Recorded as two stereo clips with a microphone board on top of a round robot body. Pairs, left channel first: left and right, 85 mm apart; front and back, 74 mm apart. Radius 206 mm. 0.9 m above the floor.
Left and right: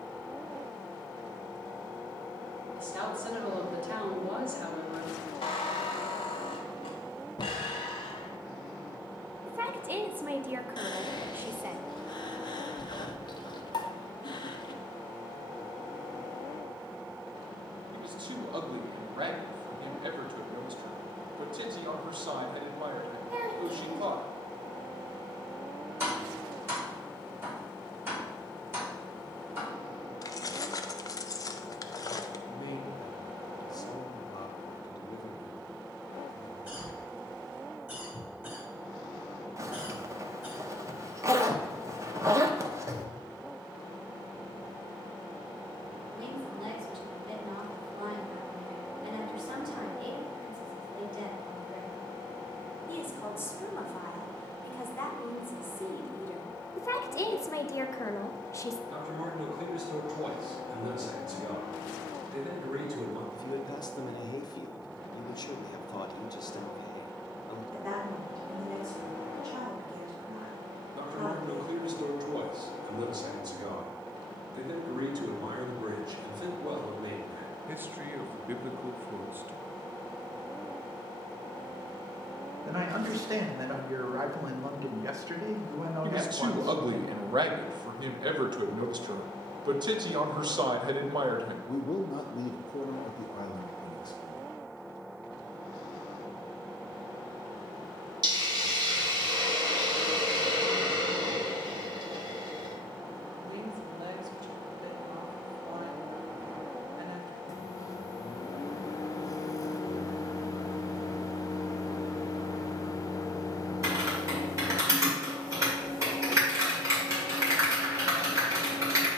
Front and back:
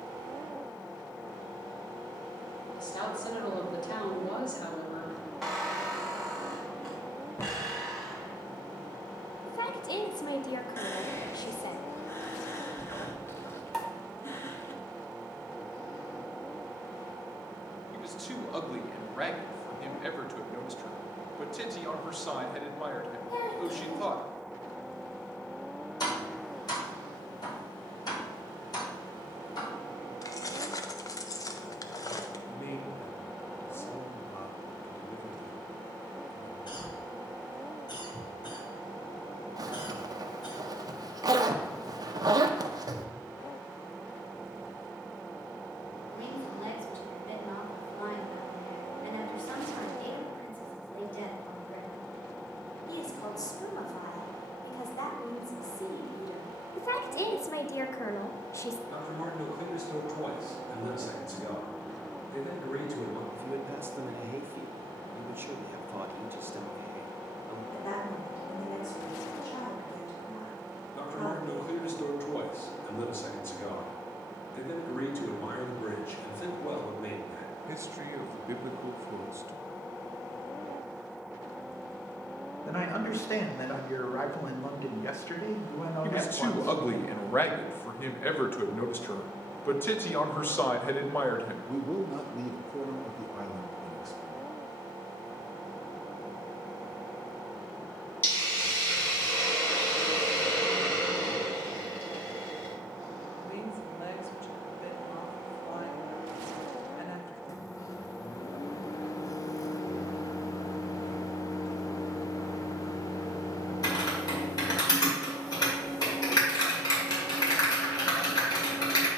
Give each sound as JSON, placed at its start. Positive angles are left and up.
{"t": 2.8, "sound": "a woman speaking", "azimuth_deg": -25, "distance_m": 2.5}
{"t": 5.4, "sound": "a squeak", "azimuth_deg": 90, "distance_m": 0.6}
{"t": 7.4, "sound": "a cupboard door", "azimuth_deg": 60, "distance_m": 0.8}
{"t": 9.5, "sound": "a woman speaking", "azimuth_deg": -25, "distance_m": 0.9}
{"t": 10.8, "sound": "whispering", "azimuth_deg": 60, "distance_m": 1.1}
{"t": 13.7, "sound": "a pop", "azimuth_deg": 90, "distance_m": 1.5}
{"t": 17.9, "sound": "a man speaking", "azimuth_deg": -90, "distance_m": 1.3}
{"t": 23.3, "sound": "a child speaking", "azimuth_deg": -15, "distance_m": 2.0}
{"t": 26.0, "sound": "tapping", "azimuth_deg": -30, "distance_m": 3.0}
{"t": 30.2, "sound": "keys jangling", "azimuth_deg": 45, "distance_m": 0.5}
{"t": 32.5, "sound": "a man speaking", "azimuth_deg": 55, "distance_m": 1.2}
{"t": 36.7, "sound": "a cough", "azimuth_deg": -20, "distance_m": 3.0}
{"t": 39.6, "sound": "a zipper", "azimuth_deg": -145, "distance_m": 0.9}
{"t": 46.1, "sound": "a woman speaking", "azimuth_deg": -60, "distance_m": 4.0}
{"t": 52.9, "sound": "a woman speaking", "azimuth_deg": 30, "distance_m": 1.5}
{"t": 56.8, "sound": "a woman speaking", "azimuth_deg": 45, "distance_m": 1.0}
{"t": 58.9, "sound": "a man speaking", "azimuth_deg": -45, "distance_m": 4.0}
{"t": 63.3, "sound": "a man speaking", "azimuth_deg": 125, "distance_m": 0.9}
{"t": 67.7, "sound": "a woman speaking", "azimuth_deg": -45, "distance_m": 2.0}
{"t": 71.0, "sound": "a man speaking", "azimuth_deg": -60, "distance_m": 2.0}
{"t": 77.7, "sound": "a man speaking", "azimuth_deg": -145, "distance_m": 1.0}
{"t": 82.7, "sound": "a man speaking", "azimuth_deg": -45, "distance_m": 1.5}
{"t": 86.0, "sound": "a man speaking", "azimuth_deg": -60, "distance_m": 1.0}
{"t": 91.7, "sound": "a man speaking", "azimuth_deg": 95, "distance_m": 0.8}
{"t": 98.2, "sound": "a hiss", "azimuth_deg": -60, "distance_m": 2.5}
{"t": 103.4, "sound": "a woman speaking", "azimuth_deg": -55, "distance_m": 1.5}
{"t": 107.5, "sound": "a microwave", "azimuth_deg": 40, "distance_m": 0.6}
{"t": 113.8, "sound": "typing on a keyboard", "azimuth_deg": -35, "distance_m": 2.0}